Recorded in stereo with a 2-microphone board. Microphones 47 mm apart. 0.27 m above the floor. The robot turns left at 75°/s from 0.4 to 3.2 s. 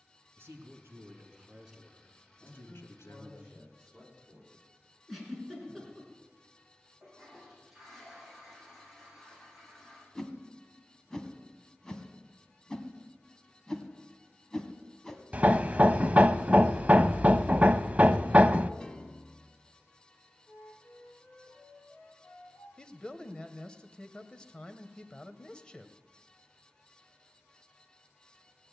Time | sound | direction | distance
0.4 | a man speaking | 80° right | 2.5 m
2.4 | a man speaking | 35° left | 10 m
5.1 | a giggle | 5° right (ahead or behind) | 4 m
7.0 | a toilet flushing | 10° right (ahead or behind) | 10 m
10.2 | a whoosh | 10° left (ahead or behind) | 1.6 m
15.3 | hammering | 30° right (ahead or behind) | 0.5 m
18.8 | a piano | 15° left (ahead or behind) | 1.3 m
20.5 | a flute | 15° left (ahead or behind) | 4.5 m
22.8 | a man speaking | 20° left (ahead or behind) | 0.9 m